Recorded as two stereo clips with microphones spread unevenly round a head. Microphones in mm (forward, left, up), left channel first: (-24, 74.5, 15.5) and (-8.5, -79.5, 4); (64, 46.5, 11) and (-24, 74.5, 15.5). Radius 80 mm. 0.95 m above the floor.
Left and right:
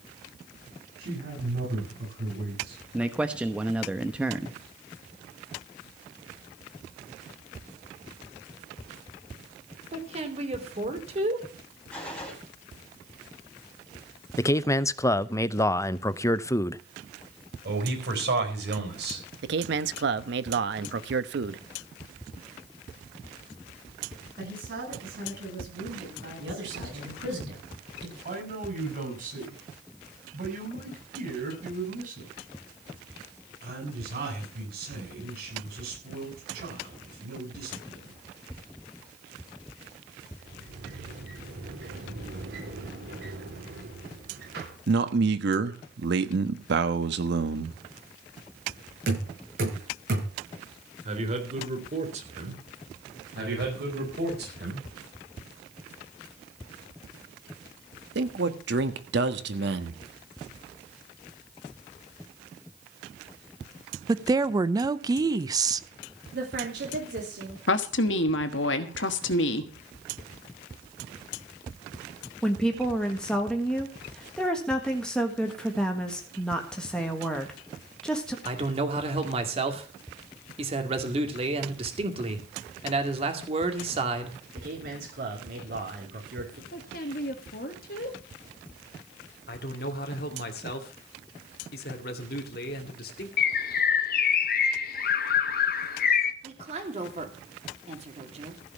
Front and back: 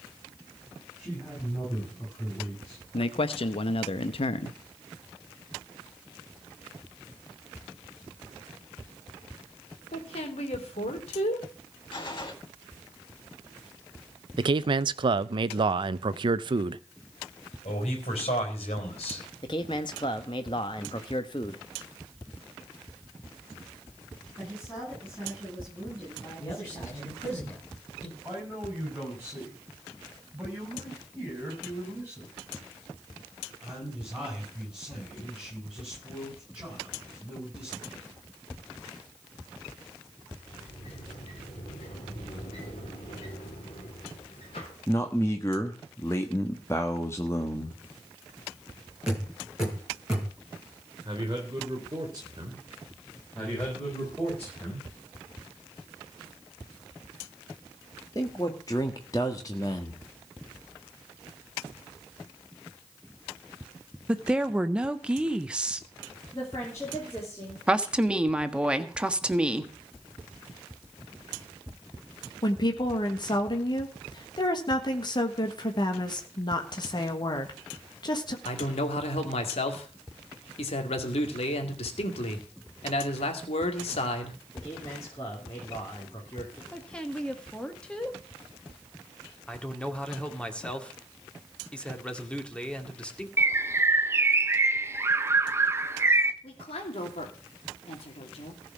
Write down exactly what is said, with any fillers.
She had another of her weights. And they questioned one another in turn. But can we afford to? The Caveman's Club made law and procured food. Oh, he foresaw his illness. The Caveman's Club made law and procured food. But he saw that the senator was wounded by the other side and imprisoned him. I know you don't see, but you might hear if you would listen. And as I have been saying, she was a spoiled child, no discipline. Not meager, latent boughs alone. Have you had good reports of him? Have you had good reports of him? Think what drink does to men. But there were no geese. The friendship existing. Trust to me, my boy. Trust to me. When people are insulting you, there is nothing so good for them as not to say a word. Just to... I don't know how to help myself, he said resolutely and distinctly, and at his last word he sighed. The Caveman's Club made law and procured... But can we afford to? I don't know how to help myself, he said resolutely and distinctly. We climbed over, answered Ojo.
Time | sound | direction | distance
1.0 | a man speaking | 105° right | 6.5 m
2.9 | a man speaking | straight ahead | 0.8 m
9.9 | a woman speaking | 30° right | 3 m
11.9 | a gunshot | 15° left | 4 m
14.4 | a man speaking | 165° left | 0.6 m
17.6 | a man speaking | 60° right | 4.5 m
19.4 | a man speaking | 75° right | 0.9 m
24.4 | a woman speaking | 115° right | 9.5 m
26.4 | a man speaking | 90° right | 7.5 m
28.2 | a man speaking | 120° right | 5.5 m
33.6 | a man speaking | 115° right | 6.5 m
40.4 | a sliding door | 65° right | 3.5 m
44.9 | a man speaking | 90° right | 1.2 m
49.1 | knocking | 110° right | 8 m
51.0 | a man speaking | 130° right | 4 m
53.4 | a man speaking | 100° right | 4.5 m
58.1 | a man speaking | 80° right | 1.5 m
64.1 | a woman speaking | 120° right | 0.7 m
66.3 | a woman speaking | 85° right | 3 m
67.7 | a woman speaking | 85° left | 1.4 m
72.4 | a woman speaking | 10° left | 1.5 m
78.5 | a man speaking | 30° right | 2 m
84.5 | a man speaking | 80° right | 3.5 m
86.7 | a woman speaking | 60° left | 1.9 m
89.5 | a man speaking | 60° left | 2 m
93.4 | a bird | 100° left | 1.0 m
96.4 | a woman speaking | 35° right | 2.5 m